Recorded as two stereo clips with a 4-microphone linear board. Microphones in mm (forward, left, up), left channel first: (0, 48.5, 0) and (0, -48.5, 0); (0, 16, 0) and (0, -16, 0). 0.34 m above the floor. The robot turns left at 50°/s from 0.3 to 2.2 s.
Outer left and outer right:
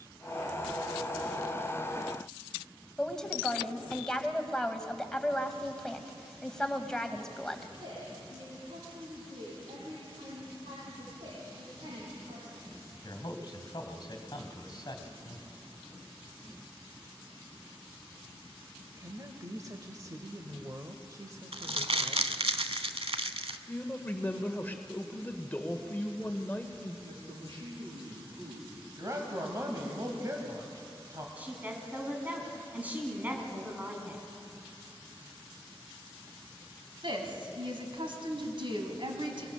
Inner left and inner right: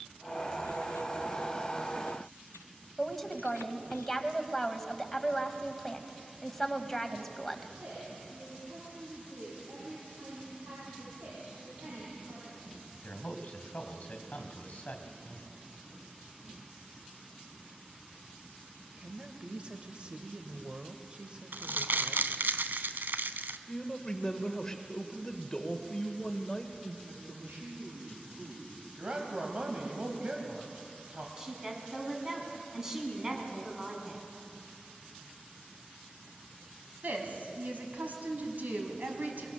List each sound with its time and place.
3.0 s a woman speaking: 5° left (ahead or behind), 1.7 m
7.8 s a woman speaking: 80° right, 8 m
13.0 s a man speaking: 45° left (ahead or behind), 2.5 m
19.0 s a woman speaking: 35° right (ahead or behind), 1.2 m
21.5 s crumpling: 80° right, 0.8 m
23.7 s a man speaking: 20° left (ahead or behind), 1.5 m
27.0 s a man speaking: 65° right (ahead or behind), 8 m
29.0 s a man speaking: 35° right (ahead or behind), 2.5 m
31.4 s a woman speaking: 15° right (ahead or behind), 3 m
37.0 s a woman speaking: 60° right (ahead or behind), 2 m